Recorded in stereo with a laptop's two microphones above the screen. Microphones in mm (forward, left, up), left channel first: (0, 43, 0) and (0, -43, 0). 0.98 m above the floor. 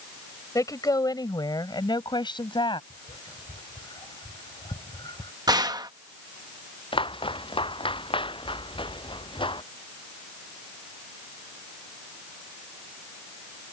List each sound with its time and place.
0.6 s a woman speaking: 40° left (ahead or behind); by 2.8 s 70° left (ahead or behind)
2.9 s whispering: 60° left (ahead or behind)
5.5 s a gunshot: 50° right (ahead or behind)
6.9 s footsteps: 85° left; by 9.6 s 75° left (ahead or behind)